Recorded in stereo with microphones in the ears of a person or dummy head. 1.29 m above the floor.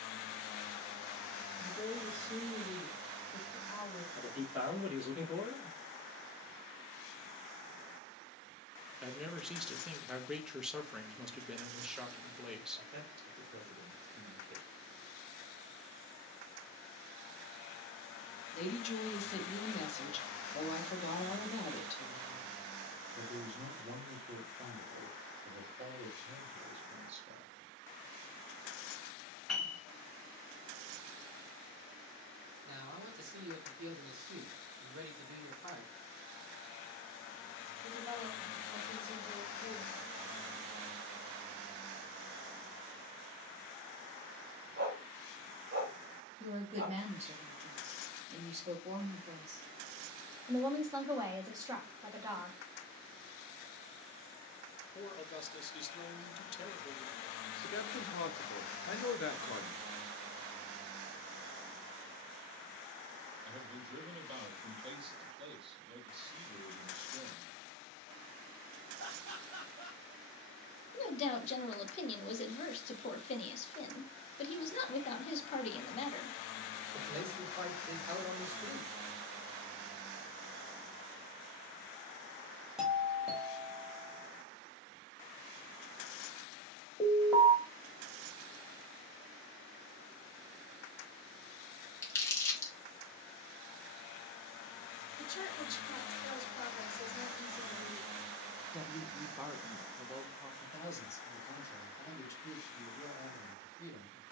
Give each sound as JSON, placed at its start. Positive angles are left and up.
{"t": 1.6, "sound": "a woman speaking", "side_deg": 20, "distance_m": 1.0}
{"t": 4.2, "sound": "a man speaking", "side_deg": -10, "distance_m": 1.3}
{"t": 9.0, "sound": "a man speaking", "side_deg": -10, "distance_m": 0.6}
{"t": 12.8, "sound": "a man speaking", "side_deg": -65, "distance_m": 1.4}
{"t": 18.5, "sound": "a woman speaking", "side_deg": 35, "distance_m": 0.9}
{"t": 23.1, "sound": "a man speaking", "side_deg": -40, "distance_m": 1.3}
{"t": 29.5, "sound": "a piano", "side_deg": 5, "distance_m": 1.3}
{"t": 32.6, "sound": "a man speaking", "side_deg": -70, "distance_m": 1.1}
{"t": 37.8, "sound": "a woman speaking", "side_deg": -15, "distance_m": 2.0}
{"t": 44.8, "sound": "a dog barking", "side_deg": -55, "distance_m": 1.6}
{"t": 46.4, "sound": "a woman speaking", "side_deg": -25, "distance_m": 0.8}
{"t": 50.5, "sound": "a woman speaking", "side_deg": -15, "distance_m": 0.7}
{"t": 55.0, "sound": "a man speaking", "side_deg": 30, "distance_m": 0.6}
{"t": 57.6, "sound": "a man speaking", "side_deg": 60, "distance_m": 0.6}
{"t": 63.5, "sound": "a man speaking", "side_deg": -35, "distance_m": 1.2}
{"t": 69.0, "sound": "laughter", "side_deg": -65, "distance_m": 0.9}
{"t": 70.9, "sound": "a woman speaking", "side_deg": 35, "distance_m": 0.8}
{"t": 76.9, "sound": "a man speaking", "side_deg": -20, "distance_m": 1.7}
{"t": 82.8, "sound": "a doorbell", "side_deg": 0, "distance_m": 1.1}
{"t": 87.0, "sound": "an alarm", "side_deg": 15, "distance_m": 1.1}
{"t": 92.0, "sound": "crumpling", "side_deg": 10, "distance_m": 1.3}
{"t": 95.2, "sound": "a woman speaking", "side_deg": 45, "distance_m": 1.4}
{"t": 98.7, "sound": "a woman speaking", "side_deg": -10, "distance_m": 0.6}
{"t": 100.6, "sound": "a man speaking", "side_deg": 10, "distance_m": 1.9}